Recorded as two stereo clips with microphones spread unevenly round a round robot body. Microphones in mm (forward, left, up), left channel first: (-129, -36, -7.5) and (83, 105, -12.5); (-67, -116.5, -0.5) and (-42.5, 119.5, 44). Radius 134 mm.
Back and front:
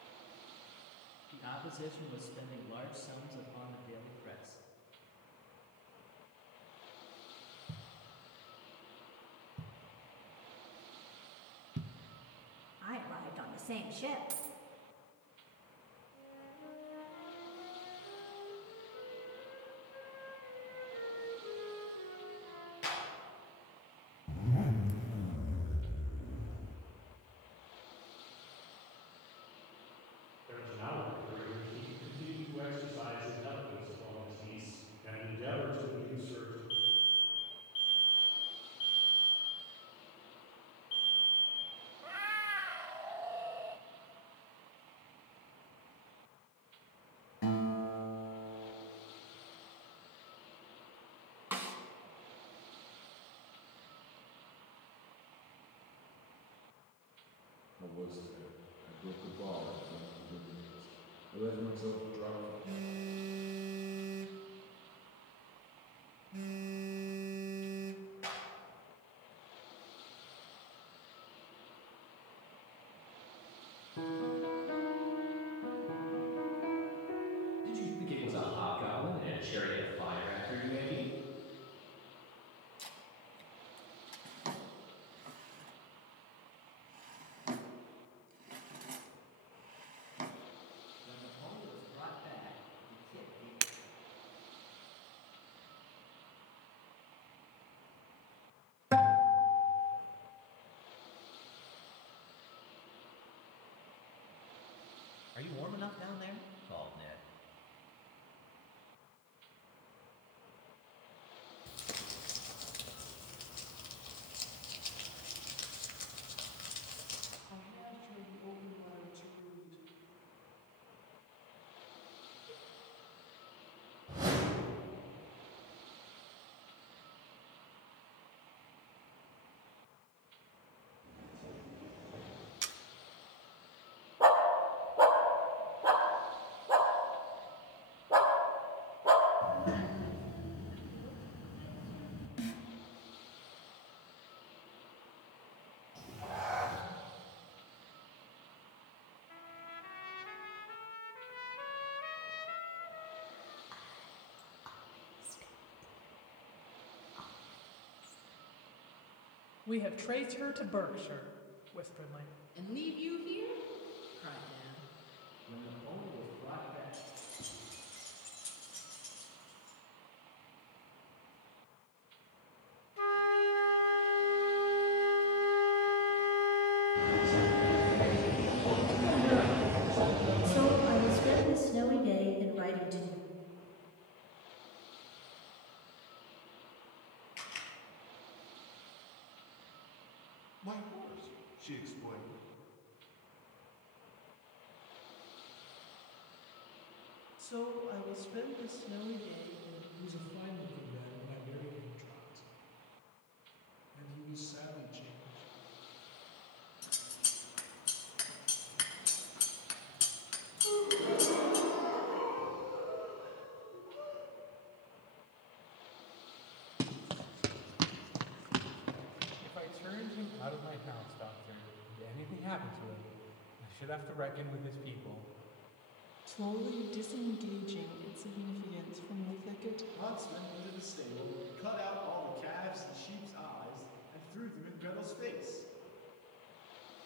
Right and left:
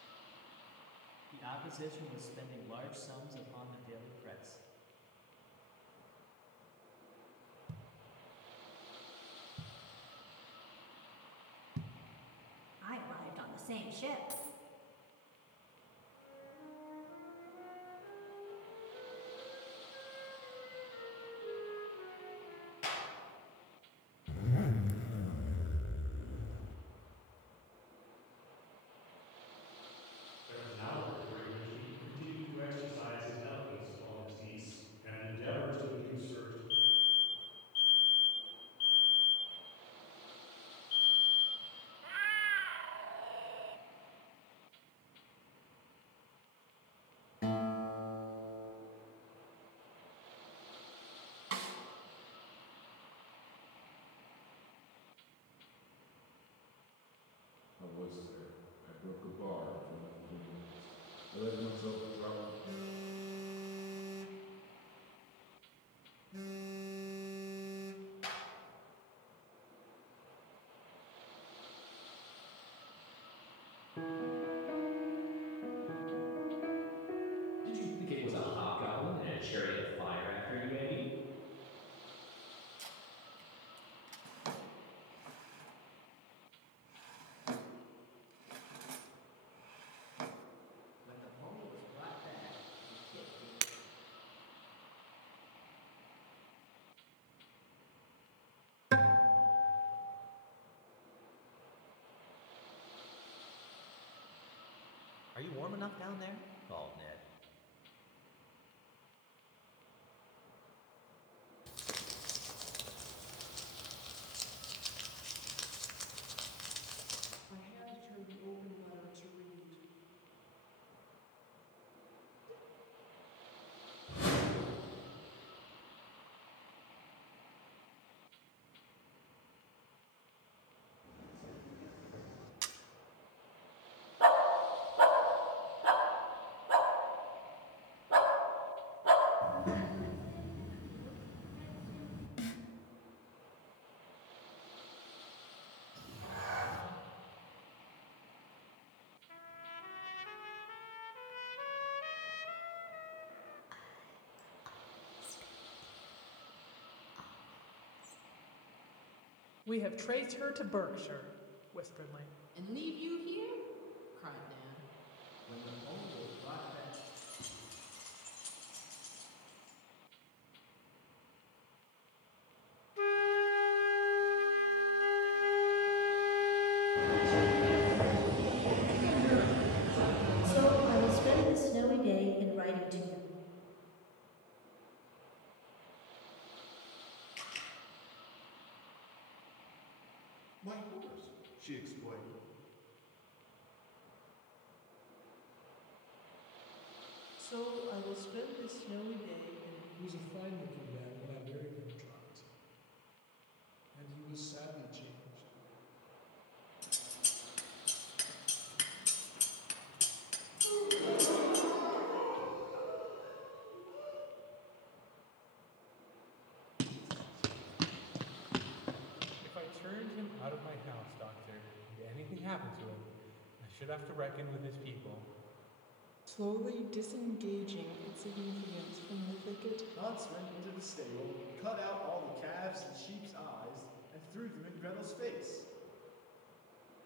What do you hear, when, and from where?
1.3 s a man speaking: 165° left, 2.5 m
7.7 s a thud: 85° left, 0.7 m
12.8 s a woman speaking: 80° left, 1.8 m
14.3 s a dropped coin: 15° right, 1.4 m
16.1 s a flute: 120° right, 4 m
22.8 s a clap: 90° right, 5 m
24.3 s a zipper: 85° right, 0.7 m
30.5 s a man speaking: 65° right, 6.5 m
36.7 s a fire alarm: 100° right, 6.5 m
42.0 s a cat meowing: 105° left, 0.6 m
47.4 s a guitar: 150° right, 3.5 m
51.5 s a snare drum: 115° left, 2 m
57.8 s a man speaking: 60° right, 3 m
62.6 s a phone buzzing: 5° left, 0.8 m
68.2 s a clap: 65° right, 4.5 m
74.0 s a piano: 175° right, 2.0 m
77.6 s a man speaking: 85° right, 5 m
82.8 s tape being pulled: 145° left, 2 m
84.2 s a drawer: 95° left, 0.8 m
91.0 s a man speaking: 110° right, 5.5 m
93.6 s breaking glass: 65° left, 0.6 m
98.9 s a guitar: 105° left, 0.9 m
105.3 s a man speaking: 120° right, 1.0 m
111.7 s crumpling: 165° right, 1.4 m
117.5 s a woman speaking: 135° right, 5 m
122.5 s a cowbell: 110° left, 2.0 m
124.1 s a whoosh: 45° right, 3.5 m
131.0 s footsteps: 25° right, 1.5 m; by 132.5 s 60° right, 1.0 m
132.6 s a camera shutter: 85° left, 0.6 m
134.2 s a dog barking: 110° left, 2.5 m
139.4 s a child speaking: 175° right, 2 m
142.4 s a snare drum: 100° right, 0.8 m
145.9 s a cat meowing: 120° left, 2.5 m
149.3 s a trumpet: 110° right, 0.9 m
153.7 s whispering: 60° right, 2.0 m
159.7 s a woman speaking: 100° right, 0.9 m
162.6 s a woman speaking: 160° left, 3 m
165.5 s a man speaking: 70° right, 3 m
166.9 s keys jangling: 95° right, 3 m
173.0 s a flute: 90° right, 1.0 m
176.9 s footsteps: straight behind, 2 m; by 181.4 s 85° left, 2.5 m
180.4 s a woman speaking: 110° right, 1.7 m
187.4 s a camera shutter: 155° right, 3 m
190.6 s a man speaking: 145° right, 4 m
197.4 s a woman speaking: 115° right, 1.9 m
200.0 s a man speaking: 165° right, 5.5 m
206.8 s scissors: 155° right, 1.5 m
210.6 s a gasp: 105° right, 3.5 m
216.8 s running footsteps: 110° left, 1.4 m; by 219.3 s 20° right, 1.9 m
219.4 s a man speaking: 150° left, 1.6 m
226.3 s a woman speaking: 150° left, 1.4 m
230.0 s a man speaking: 175° right, 5 m